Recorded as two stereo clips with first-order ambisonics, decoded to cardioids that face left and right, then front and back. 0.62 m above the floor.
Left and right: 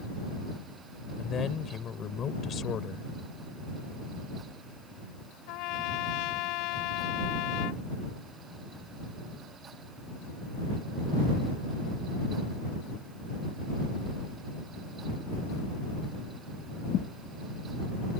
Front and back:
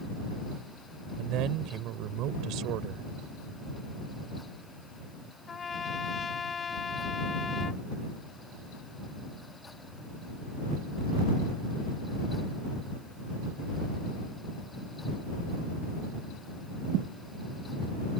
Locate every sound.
1.2 s a man speaking: 150° left
5.5 s a trumpet: 70° left
16.9 s a thud: 145° left